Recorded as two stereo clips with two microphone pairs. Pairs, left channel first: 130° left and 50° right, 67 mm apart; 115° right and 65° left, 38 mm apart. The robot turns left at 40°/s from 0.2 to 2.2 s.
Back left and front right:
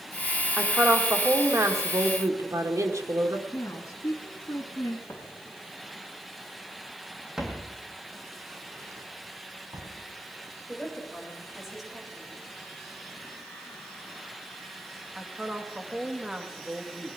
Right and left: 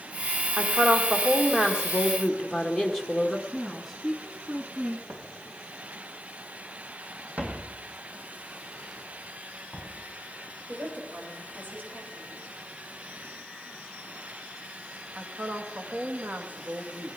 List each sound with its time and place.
0.6 s a woman speaking: 40° left, 1.5 m; by 3.4 s 25° right, 1.5 m
3.5 s a woman speaking: 145° left, 2 m
5.1 s footsteps: 70° left, 4 m; by 10.0 s 50° right, 3 m
10.7 s a woman speaking: 40° left, 5.5 m
15.2 s a woman speaking: 30° left, 1.5 m